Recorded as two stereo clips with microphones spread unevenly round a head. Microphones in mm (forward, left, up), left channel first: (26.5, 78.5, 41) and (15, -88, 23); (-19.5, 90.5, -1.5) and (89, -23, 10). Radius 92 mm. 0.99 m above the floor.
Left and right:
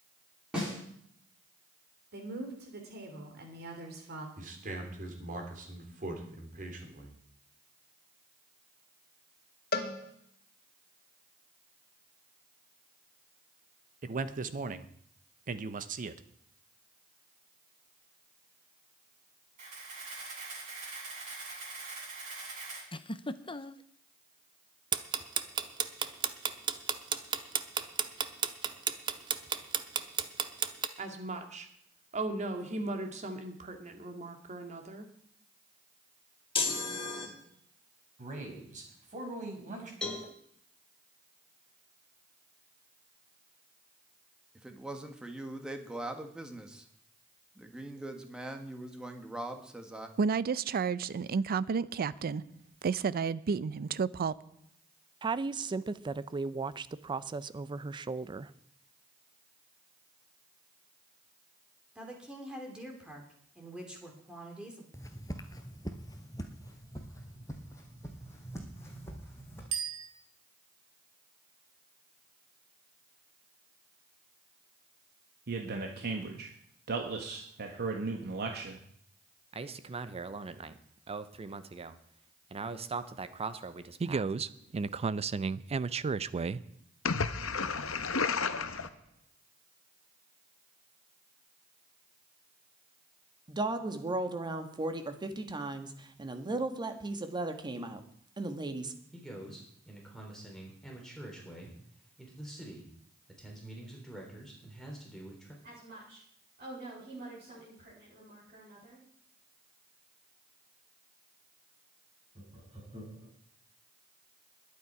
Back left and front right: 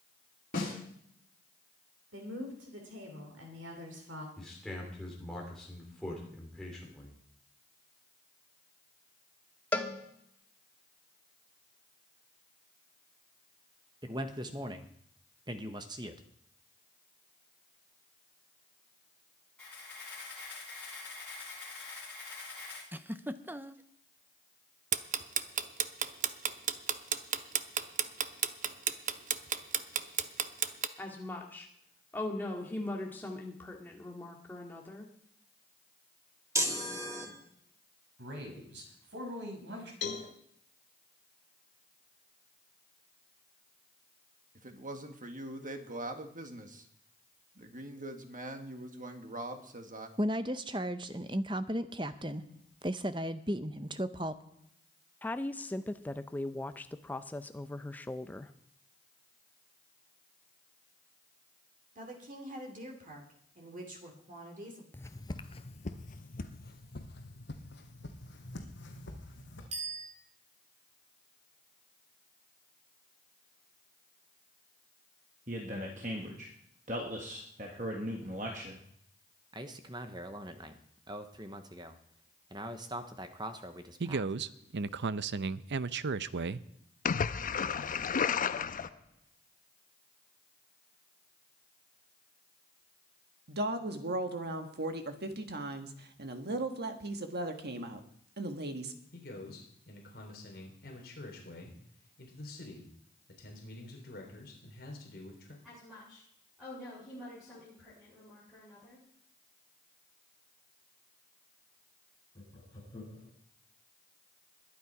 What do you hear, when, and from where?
0.5 s a snare drum: straight behind, 9 m
2.1 s a woman speaking: 70° right, 3 m
4.4 s a man speaking: 140° right, 3.5 m
9.7 s a cowbell: 55° left, 2 m
14.0 s a man speaking: 115° right, 1.0 m
19.6 s a camera shutter: 145° right, 9.5 m
22.9 s a giggle: 30° left, 0.7 m
24.9 s ticking: 30° right, 0.7 m
31.0 s a woman speaking: 145° right, 2.0 m
36.5 s a chime: 25° left, 2.5 m
38.2 s a man speaking: 50° right, 6 m
40.0 s a cowbell: 170° left, 1.9 m
44.5 s a man speaking: 10° right, 1.9 m
50.2 s a woman speaking: 115° right, 0.5 m
55.2 s a woman speaking: 150° right, 0.6 m
62.0 s a woman speaking: 10° right, 3 m
64.9 s footsteps: 60° left, 1.0 m; by 69.6 s 160° left, 3.5 m
69.7 s a bicycle bell: 105° right, 3 m
75.5 s a man speaking: 100° right, 1.6 m
79.5 s a man speaking: 105° right, 1.1 m
84.0 s a man speaking: 40° right, 0.6 m
87.0 s a splash: 95° left, 0.7 m
93.5 s a woman speaking: 30° right, 1.7 m
99.1 s a man speaking: 175° left, 3.5 m
105.6 s a woman speaking: 135° right, 8.5 m
112.3 s laughter: 155° right, 7.5 m